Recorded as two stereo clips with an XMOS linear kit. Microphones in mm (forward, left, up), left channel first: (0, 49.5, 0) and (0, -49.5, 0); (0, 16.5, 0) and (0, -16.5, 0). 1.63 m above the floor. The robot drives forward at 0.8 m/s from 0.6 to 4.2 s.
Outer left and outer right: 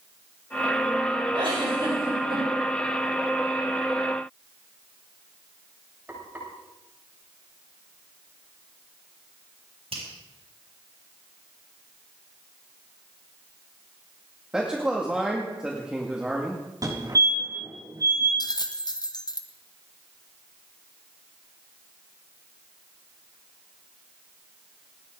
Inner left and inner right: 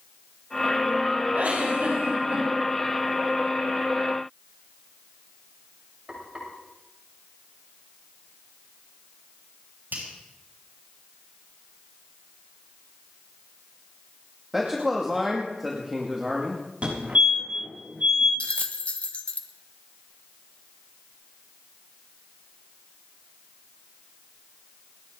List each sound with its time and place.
1.3 s a giggle: 60° right (ahead or behind), 7.5 m; by 2.4 s 50° right (ahead or behind), 8 m
6.1 s frying: 20° right (ahead or behind), 9 m
9.9 s a finger snap: 90° right, 6.5 m
14.5 s a man speaking: 5° right (ahead or behind), 2 m
16.8 s a fire alarm: 40° right (ahead or behind), 5.5 m
18.4 s a bell: 45° left (ahead or behind), 0.9 m